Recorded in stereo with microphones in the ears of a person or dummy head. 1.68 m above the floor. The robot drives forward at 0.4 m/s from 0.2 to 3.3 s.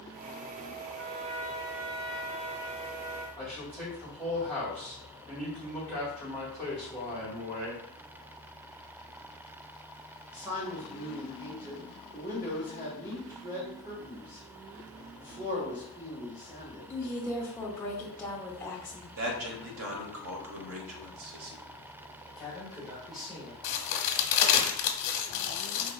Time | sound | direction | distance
1.0 | a trumpet | 50° right (ahead or behind) | 0.9 m
3.4 | a man speaking | 35° right (ahead or behind) | 2 m
10.3 | a man speaking | 25° right (ahead or behind) | 1.8 m
16.9 | a woman speaking | 10° left (ahead or behind) | 0.9 m
19.2 | a man speaking | 75° right (ahead or behind) | 1.2 m
22.3 | a man speaking | 5° right (ahead or behind) | 1.7 m
23.6 | a crack | 80° left | 0.9 m